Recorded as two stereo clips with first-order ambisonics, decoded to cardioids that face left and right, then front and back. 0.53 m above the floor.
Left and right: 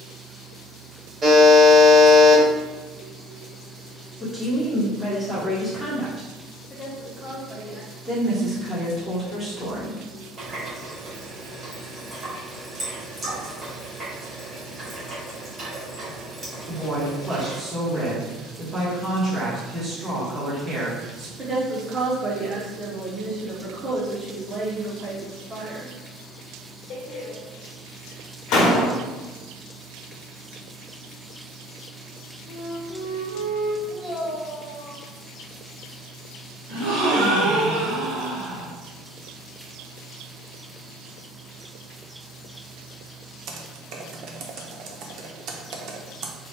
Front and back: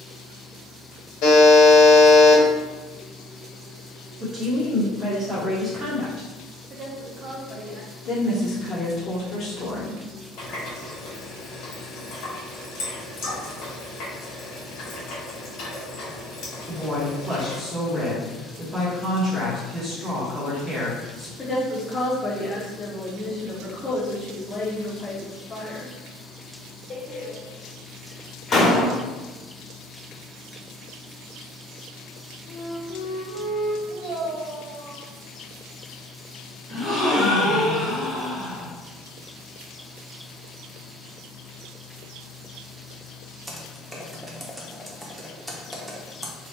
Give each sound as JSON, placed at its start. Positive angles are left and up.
{"t": 1.2, "sound": "a buzzer", "azimuth_deg": -25, "distance_m": 1.1}
{"t": 4.2, "sound": "a woman speaking", "azimuth_deg": -165, "distance_m": 1.3}
{"t": 6.7, "sound": "a woman speaking", "azimuth_deg": 165, "distance_m": 0.8}
{"t": 8.1, "sound": "a woman speaking", "azimuth_deg": -20, "distance_m": 1.6}
{"t": 10.4, "sound": "a running tap", "azimuth_deg": -30, "distance_m": 1.6}
{"t": 16.7, "sound": "a man speaking", "azimuth_deg": -120, "distance_m": 1.0}
{"t": 21.4, "sound": "a woman speaking", "azimuth_deg": -60, "distance_m": 0.7}
{"t": 26.9, "sound": "a door slam", "azimuth_deg": 60, "distance_m": 1.2}
{"t": 32.5, "sound": "a flute", "azimuth_deg": -65, "distance_m": 1.3}
{"t": 33.9, "sound": "a man speaking", "azimuth_deg": -160, "distance_m": 1.7}
{"t": 36.7, "sound": "a gasp", "azimuth_deg": -85, "distance_m": 2.0}
{"t": 43.5, "sound": "typing on a keyboard", "azimuth_deg": -95, "distance_m": 0.6}